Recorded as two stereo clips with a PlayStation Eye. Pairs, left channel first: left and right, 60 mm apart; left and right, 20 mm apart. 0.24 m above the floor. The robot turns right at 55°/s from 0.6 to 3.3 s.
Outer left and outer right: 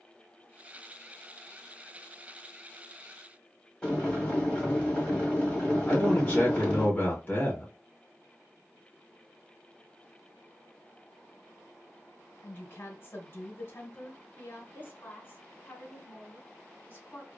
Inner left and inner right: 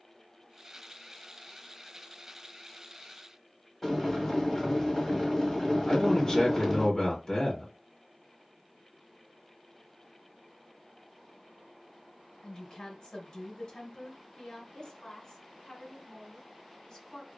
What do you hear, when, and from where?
3.8 s boiling: 15° left (ahead or behind), 1.4 m
5.9 s a man speaking: 25° left (ahead or behind), 1.2 m
12.4 s a woman speaking: 40° left (ahead or behind), 1.6 m
14.7 s a woman speaking: 35° left (ahead or behind), 1.8 m